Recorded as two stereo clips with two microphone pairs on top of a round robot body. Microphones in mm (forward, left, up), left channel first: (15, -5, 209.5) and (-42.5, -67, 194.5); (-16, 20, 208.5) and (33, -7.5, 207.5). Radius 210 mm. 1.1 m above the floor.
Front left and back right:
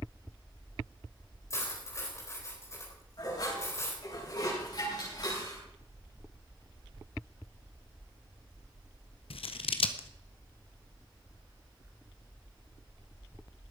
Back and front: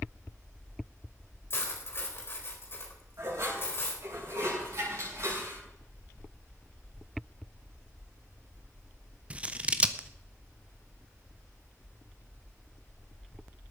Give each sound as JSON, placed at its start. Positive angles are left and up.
{"t": 1.5, "sound": "cutlery clinking", "azimuth_deg": 105, "distance_m": 3.5}
{"t": 3.2, "sound": "dishes clattering", "azimuth_deg": 5, "distance_m": 8.0}
{"t": 9.3, "sound": "scissors", "azimuth_deg": 40, "distance_m": 0.9}